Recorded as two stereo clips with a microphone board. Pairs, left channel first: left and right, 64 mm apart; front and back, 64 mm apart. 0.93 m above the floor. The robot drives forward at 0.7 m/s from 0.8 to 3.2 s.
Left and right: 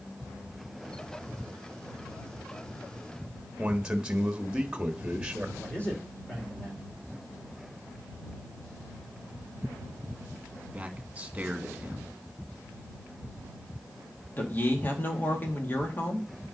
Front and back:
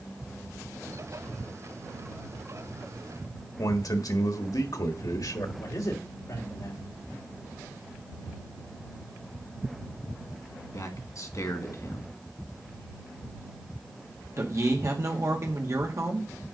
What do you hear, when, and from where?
3.6 s a man speaking: 15° right, 1.4 m
5.6 s a man speaking: 25° left, 2.5 m
10.7 s a man speaking: 20° right, 1.7 m
14.4 s a man speaking: 150° left, 2 m